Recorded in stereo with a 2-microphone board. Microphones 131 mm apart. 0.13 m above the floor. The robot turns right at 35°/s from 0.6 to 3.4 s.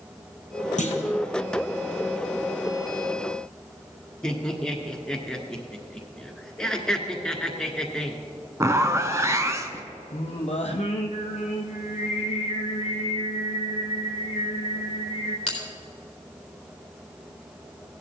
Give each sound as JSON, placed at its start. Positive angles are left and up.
{"t": 0.8, "sound": "a clunk", "side_deg": 70, "distance_m": 1.9}
{"t": 4.2, "sound": "laughter", "side_deg": 5, "distance_m": 1.5}
{"t": 8.6, "sound": "a zipper", "side_deg": -20, "distance_m": 0.8}
{"t": 10.1, "sound": "singing", "side_deg": 55, "distance_m": 1.4}
{"t": 15.5, "sound": "a bell", "side_deg": 45, "distance_m": 4.0}